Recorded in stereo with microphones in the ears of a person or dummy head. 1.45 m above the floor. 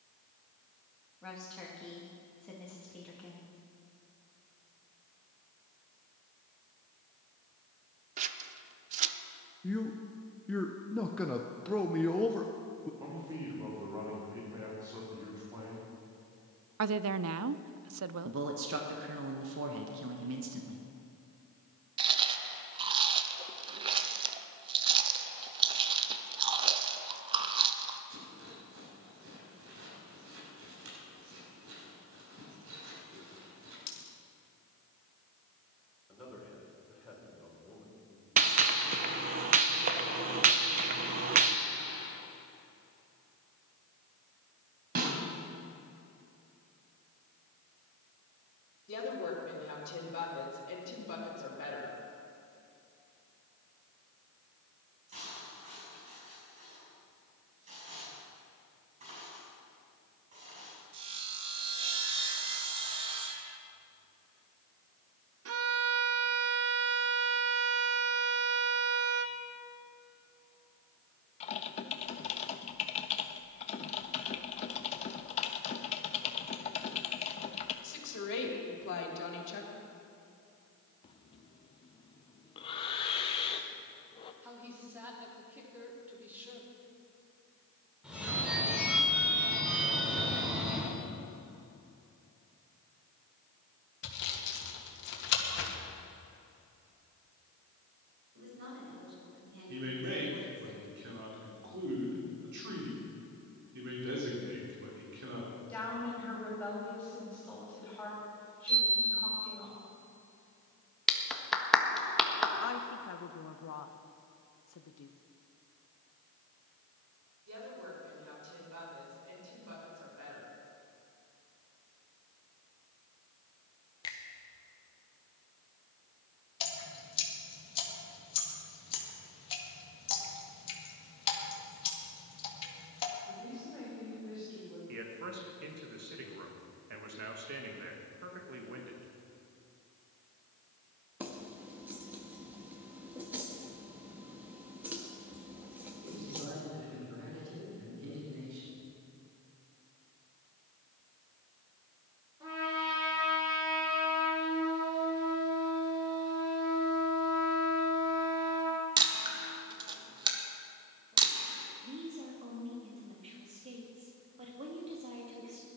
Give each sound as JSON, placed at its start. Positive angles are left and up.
{"t": 1.2, "sound": "a woman speaking", "side_deg": 5, "distance_m": 2.0}
{"t": 8.2, "sound": "scissors", "side_deg": -40, "distance_m": 0.6}
{"t": 9.6, "sound": "a man speaking", "side_deg": 10, "distance_m": 0.7}
{"t": 13.0, "sound": "a man speaking", "side_deg": -20, "distance_m": 4.0}
{"t": 16.8, "sound": "a woman speaking", "side_deg": -80, "distance_m": 0.6}
{"t": 18.2, "sound": "a man speaking", "side_deg": -75, "distance_m": 1.2}
{"t": 22.0, "sound": "chewing", "side_deg": -25, "distance_m": 0.6}
{"t": 28.1, "sound": "a rattle", "side_deg": -75, "distance_m": 6.5}
{"t": 33.9, "sound": "a dropped coin", "side_deg": 65, "distance_m": 3.0}
{"t": 36.1, "sound": "a man speaking", "side_deg": 0, "distance_m": 4.0}
{"t": 38.4, "sound": "a gunshot", "side_deg": -45, "distance_m": 0.9}
{"t": 45.0, "sound": "a snare drum", "side_deg": -45, "distance_m": 3.0}
{"t": 48.9, "sound": "a woman speaking", "side_deg": 55, "distance_m": 3.0}
{"t": 55.1, "sound": "cutlery clinking", "side_deg": -40, "distance_m": 6.5}
{"t": 60.9, "sound": "sawing", "side_deg": -25, "distance_m": 1.6}
{"t": 65.5, "sound": "a violin", "side_deg": -70, "distance_m": 0.6}
{"t": 71.4, "sound": "typing on a keyboard", "side_deg": 40, "distance_m": 1.0}
{"t": 77.8, "sound": "a woman speaking", "side_deg": 70, "distance_m": 3.0}
{"t": 81.0, "sound": "breathing", "side_deg": 25, "distance_m": 1.0}
{"t": 84.4, "sound": "a woman speaking", "side_deg": -10, "distance_m": 4.0}
{"t": 88.0, "sound": "a phone ringing", "side_deg": -5, "distance_m": 3.0}
{"t": 94.0, "sound": "sawing", "side_deg": 65, "distance_m": 2.5}
{"t": 98.3, "sound": "a woman speaking", "side_deg": -55, "distance_m": 6.5}
{"t": 99.7, "sound": "a man speaking", "side_deg": -55, "distance_m": 3.5}
{"t": 105.7, "sound": "a woman speaking", "side_deg": 5, "distance_m": 6.5}
{"t": 108.7, "sound": "a chime", "side_deg": -50, "distance_m": 2.5}
{"t": 111.1, "sound": "a clap", "side_deg": 5, "distance_m": 1.4}
{"t": 112.6, "sound": "a woman speaking", "side_deg": 70, "distance_m": 0.9}
{"t": 117.5, "sound": "a woman speaking", "side_deg": -85, "distance_m": 6.5}
{"t": 124.0, "sound": "a finger snap", "side_deg": 20, "distance_m": 1.3}
{"t": 126.6, "sound": "dripping", "side_deg": 35, "distance_m": 2.0}
{"t": 133.2, "sound": "a woman speaking", "side_deg": -5, "distance_m": 6.5}
{"t": 134.9, "sound": "a man speaking", "side_deg": -55, "distance_m": 1.9}
{"t": 141.2, "sound": "keys jangling", "side_deg": -5, "distance_m": 1.4}
{"t": 146.0, "sound": "a man speaking", "side_deg": -70, "distance_m": 4.5}
{"t": 152.4, "sound": "a trumpet", "side_deg": -20, "distance_m": 5.0}
{"t": 159.0, "sound": "a camera shutter", "side_deg": -25, "distance_m": 1.6}
{"t": 161.8, "sound": "a woman speaking", "side_deg": -35, "distance_m": 2.5}